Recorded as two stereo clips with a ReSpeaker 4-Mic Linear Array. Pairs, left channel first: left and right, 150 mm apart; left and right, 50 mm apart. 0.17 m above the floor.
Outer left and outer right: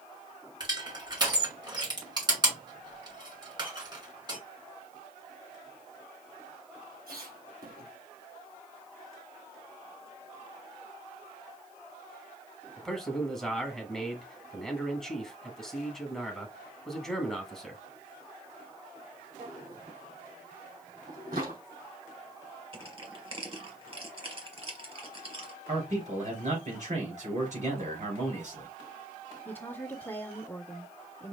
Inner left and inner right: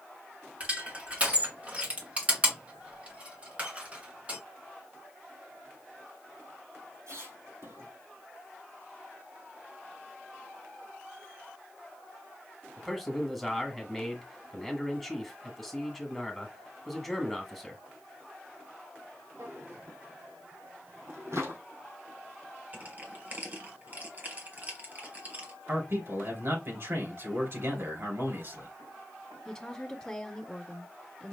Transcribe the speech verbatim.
The person whom the Tsar had made commander-in-chief at the siege of Narva was a German officer. Our people have not been trained to work together harmoniously. He taught her to play on the organ.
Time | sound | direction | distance
0.6 | crushing | 30° right (ahead or behind) | 2.0 m
7.1 | a squeak | 75° right (ahead or behind) | 3 m
12.8 | a man speaking | 5° left (ahead or behind) | 1.2 m
19.4 | a drawer | 80° right | 3.5 m
22.7 | crushing | 40° right (ahead or behind) | 1.6 m
25.7 | a man speaking | 55° right (ahead or behind) | 3 m
29.4 | a woman speaking | 10° left (ahead or behind) | 1.2 m